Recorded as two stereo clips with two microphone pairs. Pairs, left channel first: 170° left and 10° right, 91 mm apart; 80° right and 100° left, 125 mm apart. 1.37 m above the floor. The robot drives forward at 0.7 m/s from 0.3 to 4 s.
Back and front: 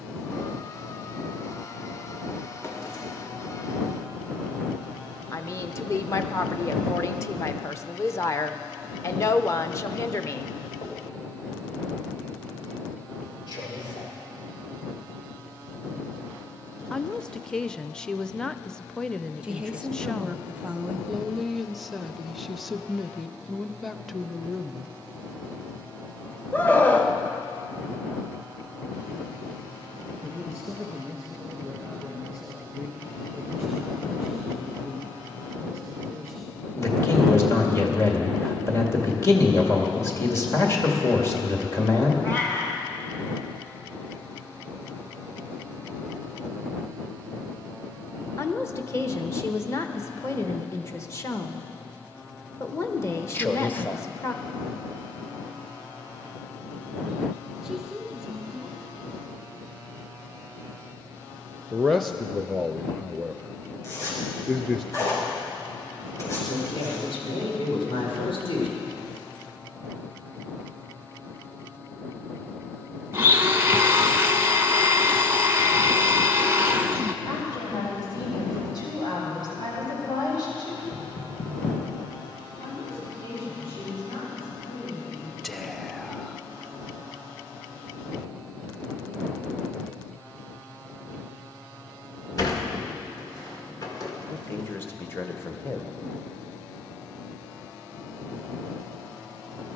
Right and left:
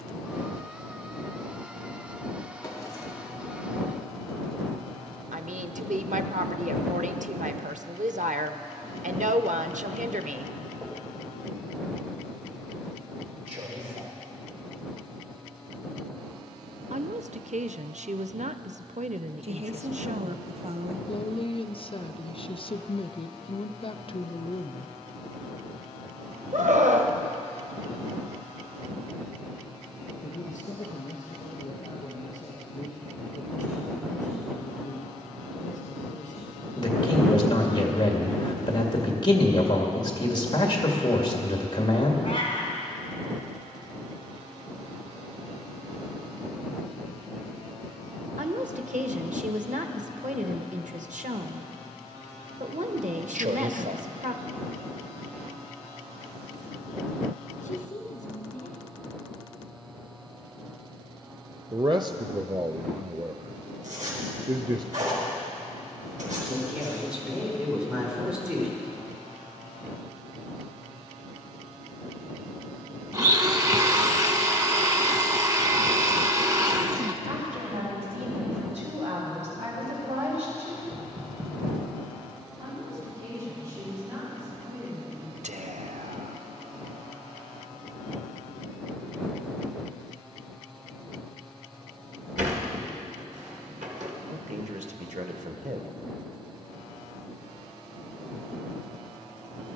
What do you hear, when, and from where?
2.6 s a drawer: 135° right, 1.8 m; by 3.4 s 145° right, 2 m
5.3 s a woman speaking: 110° left, 0.7 m
10.8 s knocking: 155° left, 3.5 m
13.5 s a man speaking: 135° left, 7.5 m
16.9 s a woman speaking: 85° left, 0.5 m
19.4 s a woman speaking: 70° left, 0.6 m
21.1 s a woman speaking: 100° right, 0.5 m
26.5 s a scream: 100° left, 1.0 m
30.2 s a man speaking: 100° right, 1.8 m
36.8 s a man speaking: 130° right, 2 m
42.2 s a cat meowing: 125° right, 2.5 m
48.4 s a woman speaking: 110° left, 1.2 m
53.3 s a man speaking: 100° left, 0.9 m
57.6 s a woman speaking: 95° right, 1.1 m
61.7 s a man speaking: 80° left, 0.5 m
63.8 s a zipper: 110° left, 5.5 m
66.4 s a woman speaking: 175° right, 4.5 m
73.1 s a blender: 50° left, 0.7 m
77.2 s a woman speaking: 130° left, 7.5 m
80.9 s knocking: 165° left, 1.4 m
82.6 s a woman speaking: 165° left, 7 m
85.4 s whispering: 80° left, 0.7 m
92.4 s a sliding door: 120° left, 1.9 m
94.2 s a man speaking: 105° left, 1.4 m